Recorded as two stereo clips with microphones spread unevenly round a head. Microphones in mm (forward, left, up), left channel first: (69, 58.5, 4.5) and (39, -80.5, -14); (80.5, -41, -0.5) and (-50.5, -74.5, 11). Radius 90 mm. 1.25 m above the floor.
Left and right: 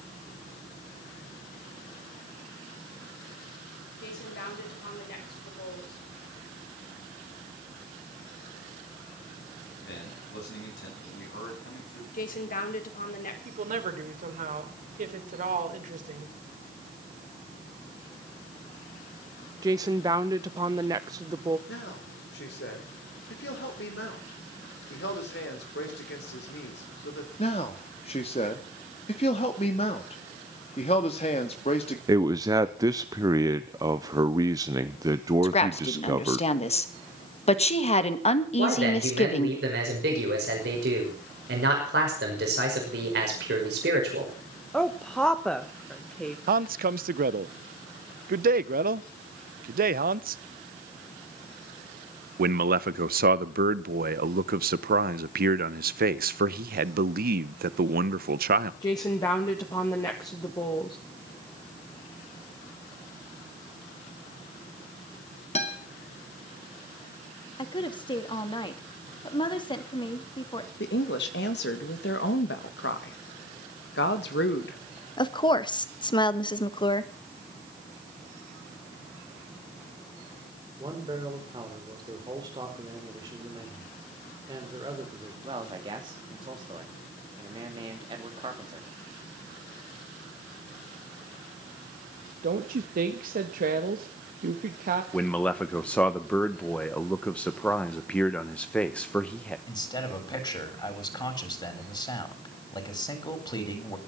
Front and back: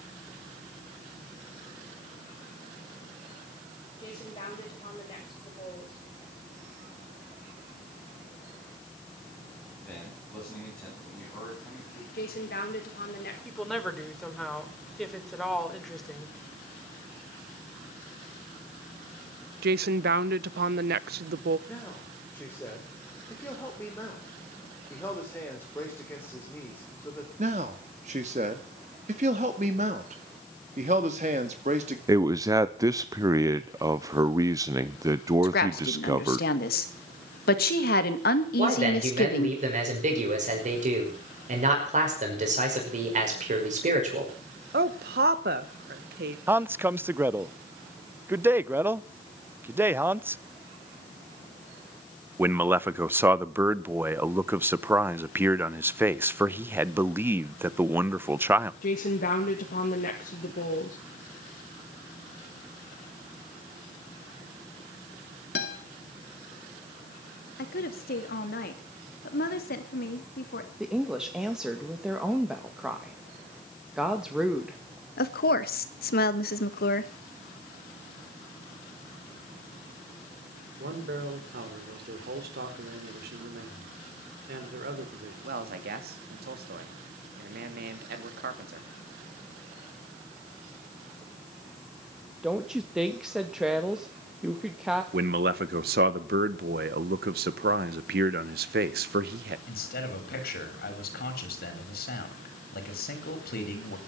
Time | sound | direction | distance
4.0 | a woman speaking | 80° left | 6.5 m
9.8 | a man speaking | 100° left | 9.5 m
12.1 | a woman speaking | 55° left | 4 m
13.4 | a woman speaking | 75° right | 3.5 m
19.6 | a woman speaking | 175° right | 0.6 m
21.7 | a man speaking | 95° left | 4.5 m
27.4 | a man speaking | 140° left | 1.8 m
32.1 | a man speaking | 115° right | 0.6 m
35.4 | a woman speaking | 30° left | 1.8 m
38.6 | a man speaking | 135° right | 5.5 m
44.7 | a woman speaking | 165° left | 1.2 m
46.5 | a man speaking | 90° right | 0.7 m
52.4 | a man speaking | 90° right | 0.8 m
58.8 | a woman speaking | 10° left | 2 m
65.5 | a guitar | 35° left | 2 m
67.6 | a woman speaking | 20° left | 2.5 m
70.8 | a woman speaking | 105° left | 1.9 m
75.2 | a woman speaking | 20° left | 1.4 m
80.8 | a man speaking | 175° right | 4 m
85.4 | a man speaking | 170° right | 2.5 m
92.4 | a woman speaking | 80° right | 1.4 m
95.1 | a man speaking | 165° left | 0.9 m
99.7 | a man speaking | 20° left | 4.5 m